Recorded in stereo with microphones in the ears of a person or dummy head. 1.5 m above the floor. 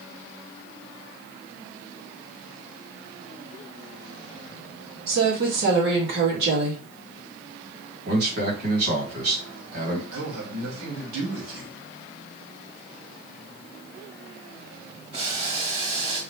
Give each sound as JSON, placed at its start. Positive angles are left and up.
{"t": 5.1, "sound": "a woman speaking", "side_deg": -75, "distance_m": 2.0}
{"t": 8.1, "sound": "a man speaking", "side_deg": -65, "distance_m": 2.5}
{"t": 10.1, "sound": "a man speaking", "side_deg": -85, "distance_m": 2.0}
{"t": 15.1, "sound": "boiling", "side_deg": -30, "distance_m": 2.5}